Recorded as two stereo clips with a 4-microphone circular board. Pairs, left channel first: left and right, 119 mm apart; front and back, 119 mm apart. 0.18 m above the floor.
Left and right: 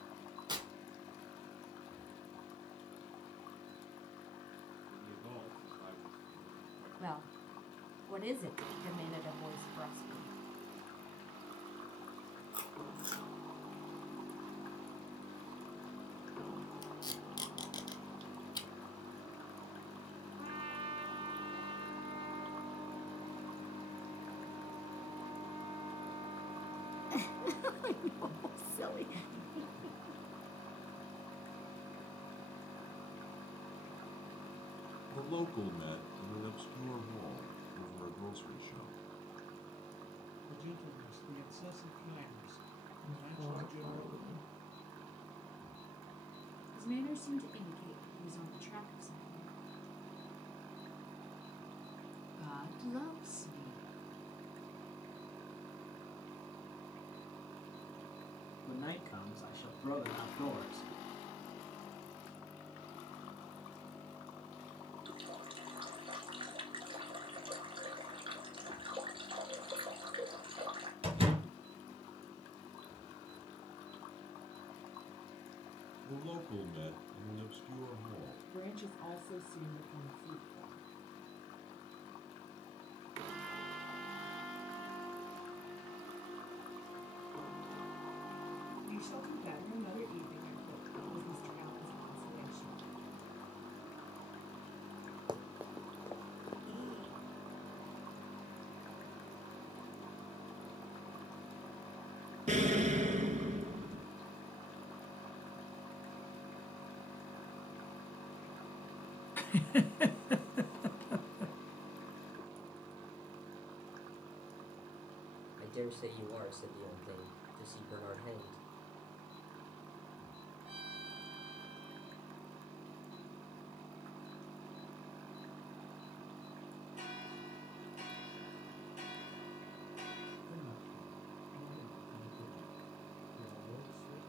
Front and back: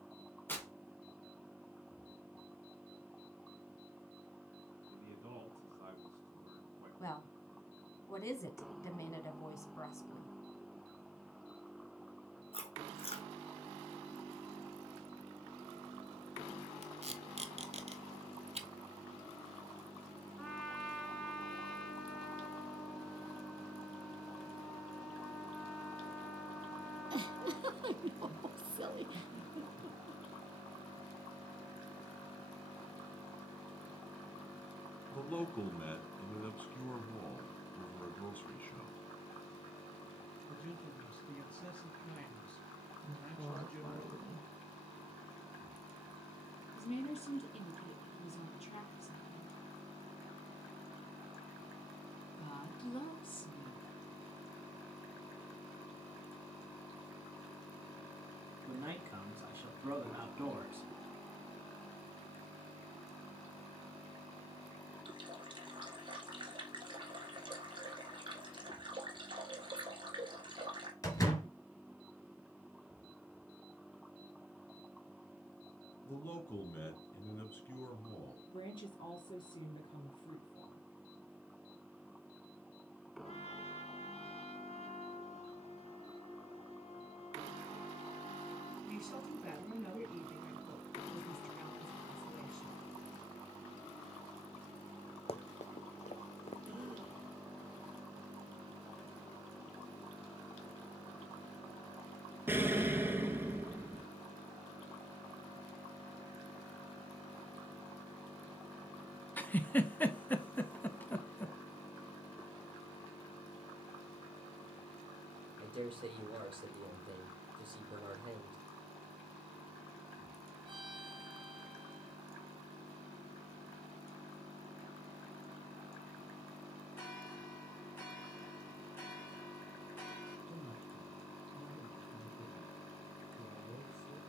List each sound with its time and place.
0.5 s tearing paper: 65° right, 1.7 m
4.9 s a man speaking: 120° right, 1.4 m
7.0 s a woman speaking: 30° right, 1.1 m
12.5 s chewing: 40° right, 1.7 m
16.8 s tape being pulled: 145° left, 0.9 m
20.4 s a trumpet: 85° right, 1.6 m
27.1 s a giggle: 155° left, 0.6 m
29.1 s a giggle: 125° right, 3.5 m
35.1 s a man speaking: 70° left, 1.3 m
40.5 s a man speaking: 80° right, 3 m
43.0 s a woman speaking: 80° right, 1.9 m
46.8 s a woman speaking: 20° left, 2.0 m
52.4 s a woman speaking: 10° right, 1.8 m
58.7 s a man speaking: 125° left, 1.4 m
65.0 s a running tap: 135° right, 1.7 m
71.0 s a door slam: 60° right, 2.5 m
76.0 s a man speaking: 70° right, 3 m
78.5 s a woman speaking: 45° left, 2.5 m
83.2 s a trumpet: 5° left, 1.6 m
88.9 s a woman speaking: 90° left, 3 m
95.3 s running footsteps: 40° right, 0.5 m; by 96.6 s 40° left, 0.8 m
96.7 s a cough: 100° right, 4 m
102.5 s an explosion: 110° right, 0.7 m
109.4 s a giggle: 45° left, 0.5 m
115.6 s a man speaking: 140° right, 2.5 m
120.7 s a violin: 130° right, 1.1 m
126.9 s a bell: 75° right, 2.5 m
130.5 s a man speaking: 110° right, 1.7 m